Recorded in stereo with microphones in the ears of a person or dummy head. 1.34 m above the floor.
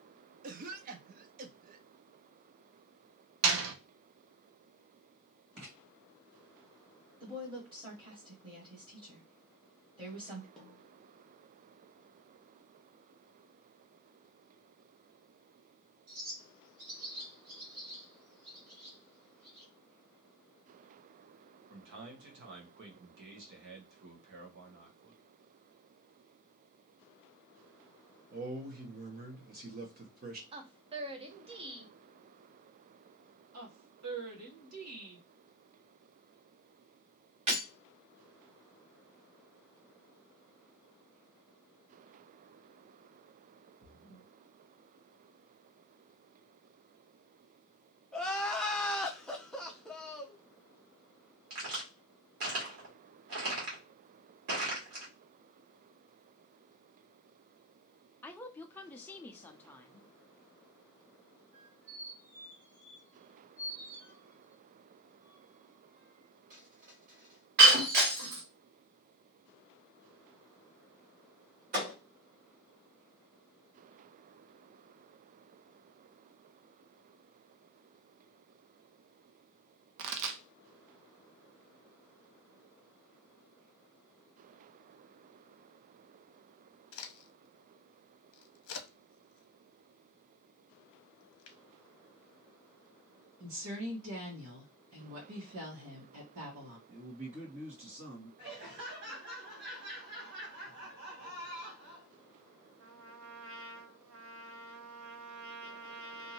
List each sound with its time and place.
0.4 s a cough: 45° right (ahead or behind), 0.6 m
3.4 s a door slam: 75° right (ahead or behind), 0.6 m
5.6 s writing: 60° right (ahead or behind), 1.9 m
7.2 s a woman speaking: 20° right (ahead or behind), 1.3 m
10.6 s a snare drum: 5° left (ahead or behind), 0.9 m
16.1 s a bird: 50° right (ahead or behind), 1.3 m
21.7 s a man speaking: 65° right (ahead or behind), 1.0 m
28.3 s a man speaking: 45° right (ahead or behind), 0.9 m
30.5 s a woman speaking: 30° right (ahead or behind), 0.7 m
33.5 s a woman speaking: 80° right, 1.4 m
37.5 s breaking glass: 35° right (ahead or behind), 1.5 m
43.8 s a splash: 30° right (ahead or behind), 0.5 m
48.1 s crying: 5° left (ahead or behind), 0.5 m
51.5 s a crack: 55° right (ahead or behind), 1.6 m
58.2 s a woman speaking: 10° left (ahead or behind), 0.5 m
61.5 s a squeak: 40° right (ahead or behind), 1.2 m
67.6 s breaking glass: 55° right (ahead or behind), 1.5 m
71.7 s a thud: 50° right (ahead or behind), 1.6 m
80.0 s a pop: 60° right (ahead or behind), 0.6 m
86.9 s a crack: 75° left (ahead or behind), 0.7 m
93.4 s a woman speaking: 75° right (ahead or behind), 1.3 m
96.9 s a man speaking: 65° right (ahead or behind), 2.0 m
98.4 s laughter: 60° right (ahead or behind), 1.7 m
102.8 s a trumpet: 75° right (ahead or behind), 0.7 m